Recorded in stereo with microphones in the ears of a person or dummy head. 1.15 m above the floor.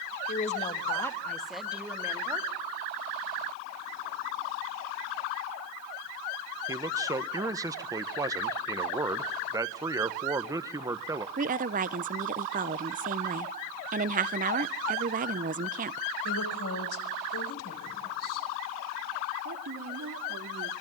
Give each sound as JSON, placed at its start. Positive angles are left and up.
{"t": 0.3, "sound": "a woman speaking", "side_deg": 45, "distance_m": 1.5}
{"t": 6.7, "sound": "a man speaking", "side_deg": -15, "distance_m": 0.9}
{"t": 11.4, "sound": "a woman speaking", "side_deg": -40, "distance_m": 0.7}
{"t": 16.2, "sound": "a woman speaking", "side_deg": 85, "distance_m": 4.5}
{"t": 19.4, "sound": "a woman speaking", "side_deg": -75, "distance_m": 3.0}